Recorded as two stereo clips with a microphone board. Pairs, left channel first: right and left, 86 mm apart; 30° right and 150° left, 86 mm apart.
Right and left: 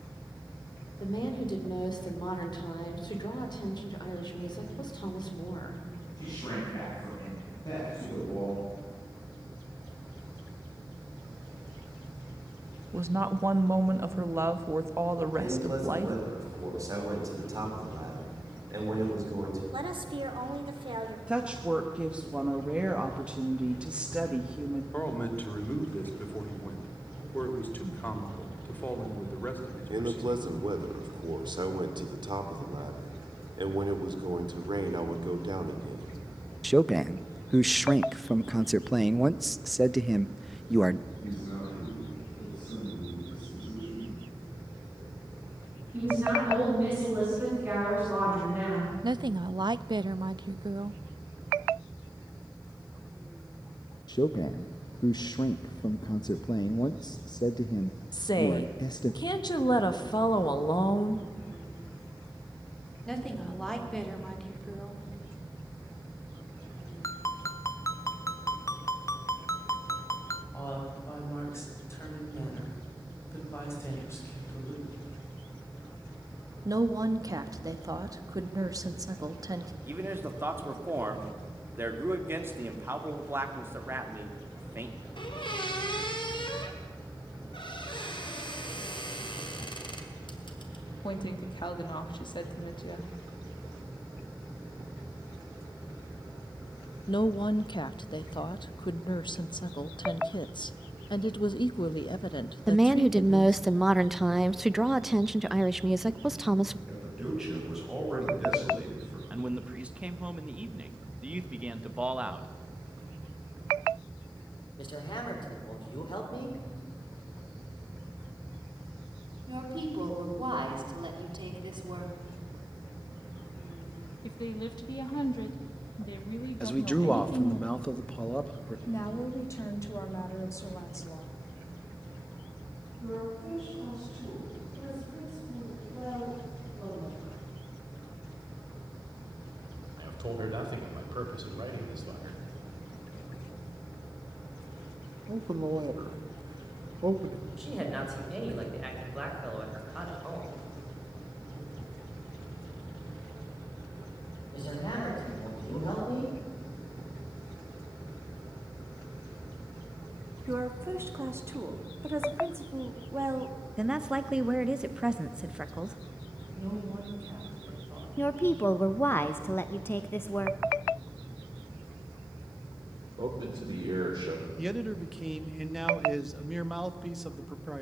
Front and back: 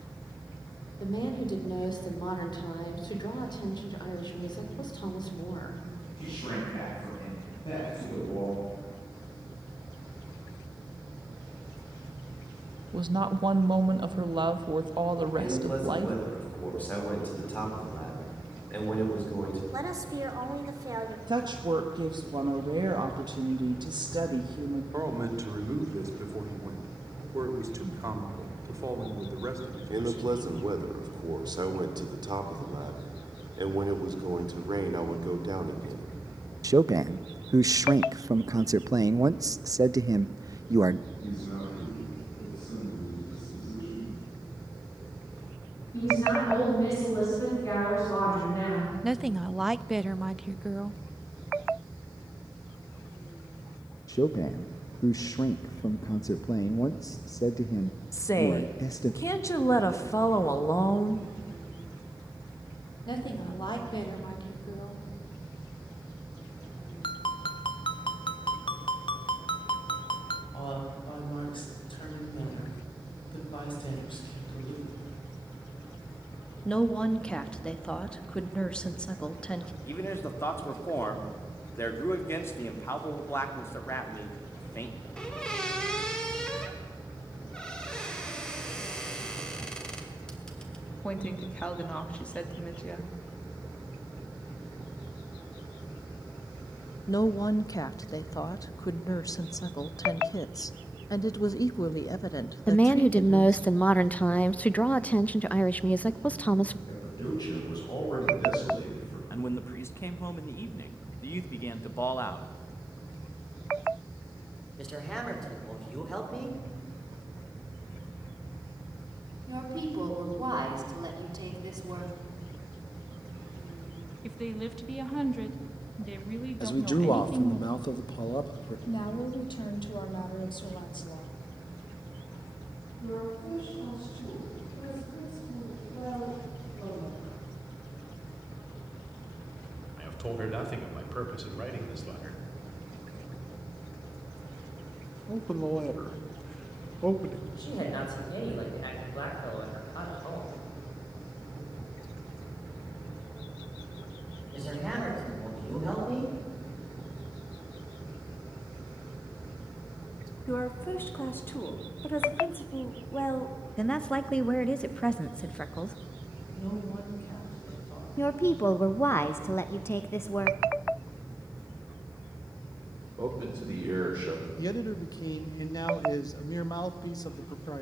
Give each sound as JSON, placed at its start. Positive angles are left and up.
{"t": 1.0, "sound": "a woman speaking", "azimuth_deg": -60, "distance_m": 3.5}
{"t": 6.2, "sound": "a man speaking", "azimuth_deg": -45, "distance_m": 8.0}
{"t": 12.9, "sound": "a woman speaking", "azimuth_deg": 145, "distance_m": 1.3}
{"t": 15.4, "sound": "a man speaking", "azimuth_deg": 40, "distance_m": 6.5}
{"t": 19.7, "sound": "a woman speaking", "azimuth_deg": 105, "distance_m": 2.0}
{"t": 21.3, "sound": "a woman speaking", "azimuth_deg": 165, "distance_m": 1.3}
{"t": 24.9, "sound": "a man speaking", "azimuth_deg": -160, "distance_m": 3.0}
{"t": 29.9, "sound": "a man speaking", "azimuth_deg": 115, "distance_m": 2.5}
{"t": 36.6, "sound": "a man speaking", "azimuth_deg": 180, "distance_m": 0.5}
{"t": 41.2, "sound": "a man speaking", "azimuth_deg": -60, "distance_m": 8.5}
{"t": 45.9, "sound": "a woman speaking", "azimuth_deg": 20, "distance_m": 8.5}
{"t": 49.0, "sound": "a woman speaking", "azimuth_deg": 65, "distance_m": 0.6}
{"t": 54.1, "sound": "a man speaking", "azimuth_deg": -65, "distance_m": 0.6}
{"t": 58.1, "sound": "a woman speaking", "azimuth_deg": -75, "distance_m": 1.4}
{"t": 63.0, "sound": "a woman speaking", "azimuth_deg": -5, "distance_m": 3.0}
{"t": 67.0, "sound": "a ringtone", "azimuth_deg": -35, "distance_m": 0.7}
{"t": 70.5, "sound": "a woman speaking", "azimuth_deg": -30, "distance_m": 6.5}
{"t": 76.7, "sound": "a woman speaking", "azimuth_deg": 50, "distance_m": 1.4}
{"t": 79.9, "sound": "a man speaking", "azimuth_deg": 30, "distance_m": 2.5}
{"t": 85.2, "sound": "a squeak", "azimuth_deg": -110, "distance_m": 2.5}
{"t": 91.0, "sound": "a woman speaking", "azimuth_deg": -105, "distance_m": 2.0}
{"t": 97.1, "sound": "a woman speaking", "azimuth_deg": -70, "distance_m": 0.7}
{"t": 102.7, "sound": "a woman speaking", "azimuth_deg": 10, "distance_m": 0.5}
{"t": 106.9, "sound": "a man speaking", "azimuth_deg": 5, "distance_m": 7.0}
{"t": 109.3, "sound": "a man speaking", "azimuth_deg": 20, "distance_m": 1.3}
{"t": 114.8, "sound": "a man speaking", "azimuth_deg": -115, "distance_m": 4.0}
{"t": 119.5, "sound": "a woman speaking", "azimuth_deg": 110, "distance_m": 4.5}
{"t": 124.2, "sound": "a woman speaking", "azimuth_deg": -120, "distance_m": 1.3}
{"t": 126.6, "sound": "a man speaking", "azimuth_deg": -15, "distance_m": 1.2}
{"t": 128.9, "sound": "a woman speaking", "azimuth_deg": -40, "distance_m": 2.5}
{"t": 133.0, "sound": "a woman speaking", "azimuth_deg": -5, "distance_m": 9.5}
{"t": 140.0, "sound": "a man speaking", "azimuth_deg": 60, "distance_m": 4.0}
{"t": 145.3, "sound": "a man speaking", "azimuth_deg": 55, "distance_m": 1.3}
{"t": 147.6, "sound": "a man speaking", "azimuth_deg": 5, "distance_m": 5.5}
{"t": 154.5, "sound": "a man speaking", "azimuth_deg": -125, "distance_m": 5.5}
{"t": 160.5, "sound": "a woman speaking", "azimuth_deg": 35, "distance_m": 2.0}
{"t": 163.8, "sound": "a woman speaking", "azimuth_deg": 30, "distance_m": 0.8}
{"t": 166.6, "sound": "a woman speaking", "azimuth_deg": 30, "distance_m": 7.0}
{"t": 168.2, "sound": "a woman speaking", "azimuth_deg": -55, "distance_m": 0.8}
{"t": 173.2, "sound": "a man speaking", "azimuth_deg": 90, "distance_m": 3.0}
{"t": 174.6, "sound": "a man speaking", "azimuth_deg": 5, "distance_m": 1.2}